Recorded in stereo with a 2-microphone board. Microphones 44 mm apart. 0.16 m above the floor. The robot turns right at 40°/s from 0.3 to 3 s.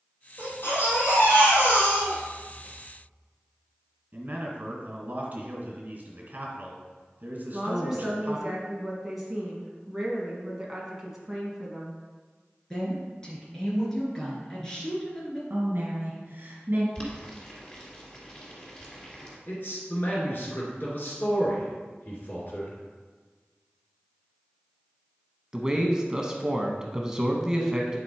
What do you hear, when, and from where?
0.4 s a baby crying: 55° left, 3 m; by 2.8 s 150° left, 3 m
4.1 s a man speaking: 45° right (ahead or behind), 1.9 m
7.5 s a woman speaking: 5° right (ahead or behind), 1.7 m
12.7 s a woman speaking: 15° left (ahead or behind), 3 m
15.5 s a woman speaking: 50° right (ahead or behind), 2.5 m
16.9 s boiling: 25° left (ahead or behind), 2.5 m
19.5 s a man speaking: 50° left (ahead or behind), 3 m
25.5 s a man speaking: 15° right (ahead or behind), 1.0 m